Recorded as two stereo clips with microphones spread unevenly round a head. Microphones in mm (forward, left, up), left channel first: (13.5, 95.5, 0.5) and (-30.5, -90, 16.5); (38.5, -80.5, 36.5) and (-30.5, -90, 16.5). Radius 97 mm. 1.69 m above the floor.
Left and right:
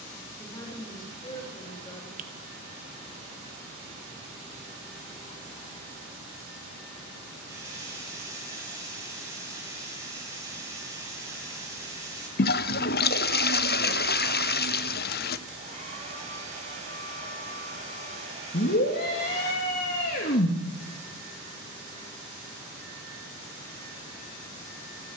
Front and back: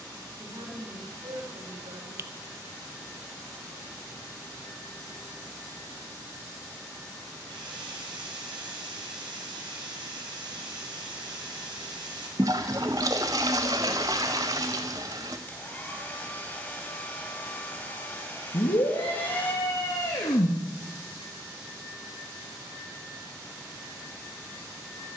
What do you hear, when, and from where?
0.4 s a woman speaking: 145° left, 4.5 m
2.2 s a finger snap: 120° right, 1.1 m
7.4 s a running tap: 175° right, 5.5 m
12.4 s a toilet flushing: 115° left, 0.6 m
15.5 s a hair dryer: 50° right, 4.5 m
18.5 s a scream: 30° left, 2 m